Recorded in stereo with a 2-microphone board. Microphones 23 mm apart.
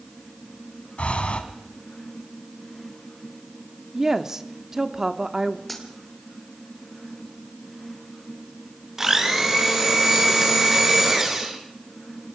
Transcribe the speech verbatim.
Yes, tell Papa I...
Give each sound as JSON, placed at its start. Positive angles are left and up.
{"t": 1.0, "sound": "breathing", "side_deg": 65, "distance_m": 2.5}
{"t": 3.9, "sound": "a woman speaking", "side_deg": -20, "distance_m": 1.4}
{"t": 5.7, "sound": "a dropped coin", "side_deg": 5, "distance_m": 3.0}
{"t": 9.0, "sound": "a blender", "side_deg": -20, "distance_m": 4.0}